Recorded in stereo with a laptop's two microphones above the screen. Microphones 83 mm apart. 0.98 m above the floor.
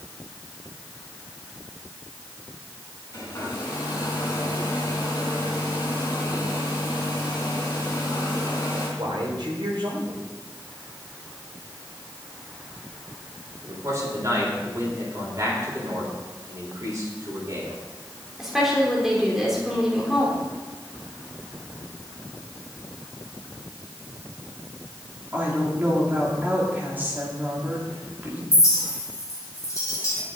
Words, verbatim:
Why two years only? In the course of the night, the wind had gone back to the north and increased to a gale. Especially would they do this when leaving home. I don't know about outcasts, said Robert.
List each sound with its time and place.
3.1 s a hair dryer: 35° left (ahead or behind), 4.5 m
9.0 s a man speaking: 70° right (ahead or behind), 4.5 m
13.6 s a man speaking: 40° right (ahead or behind), 3.5 m
18.4 s a woman speaking: 5° right (ahead or behind), 3 m
25.3 s a woman speaking: 25° right (ahead or behind), 2.5 m
28.5 s a clink: 40° left (ahead or behind), 3 m